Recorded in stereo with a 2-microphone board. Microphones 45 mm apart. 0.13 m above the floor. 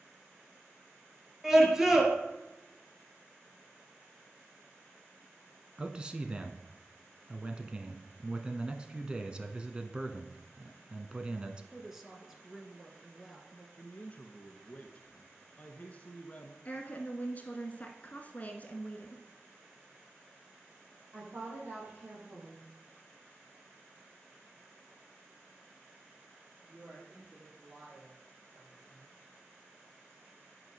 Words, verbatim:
Artı. Out to sea, then, I went again, and within the next few days I visited Bergen, and put in at... Otis saw his grim look and laughed more. In the interval of wait, I hastily rambled. Erica and the Wing children sat cross-legged and waited. I thought it out carefully. You are an infamous liar, Johnson.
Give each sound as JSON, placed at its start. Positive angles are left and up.
{"t": 1.4, "sound": "a scream", "side_deg": -10, "distance_m": 2.5}
{"t": 5.8, "sound": "a man speaking", "side_deg": -20, "distance_m": 1.1}
{"t": 11.7, "sound": "a woman speaking", "side_deg": -5, "distance_m": 1.8}
{"t": 13.8, "sound": "a man speaking", "side_deg": 35, "distance_m": 1.2}
{"t": 16.6, "sound": "a woman speaking", "side_deg": 35, "distance_m": 1.6}
{"t": 21.1, "sound": "a woman speaking", "side_deg": -50, "distance_m": 4.5}
{"t": 26.7, "sound": "a man speaking", "side_deg": -15, "distance_m": 4.5}